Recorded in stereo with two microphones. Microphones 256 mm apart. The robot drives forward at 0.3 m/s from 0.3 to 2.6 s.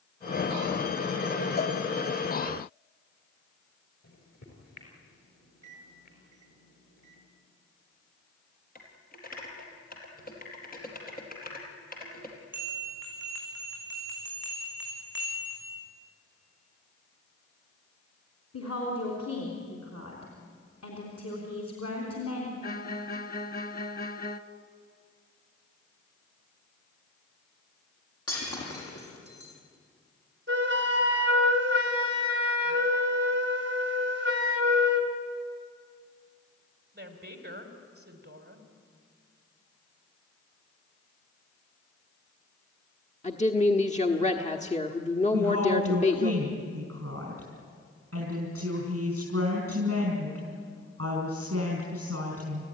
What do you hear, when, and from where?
1.6 s a cowbell: 65° left (ahead or behind), 1.6 m; by 1.8 s 70° left (ahead or behind), 1.5 m
4.0 s a microwave: 80° left, 5.5 m
8.8 s typing on a keyboard: 35° left (ahead or behind), 4 m
12.5 s a bell: 45° right (ahead or behind), 6.5 m
18.5 s a woman speaking: 80° left, 4 m
22.6 s a violin: 40° left (ahead or behind), 0.9 m
28.3 s breaking glass: 65° left (ahead or behind), 7 m
30.5 s a flute: 45° right (ahead or behind), 3.5 m
36.9 s a woman speaking: 40° right (ahead or behind), 3 m
43.2 s a woman speaking: 25° left (ahead or behind), 1.3 m
45.3 s a woman speaking: 60° right (ahead or behind), 5.5 m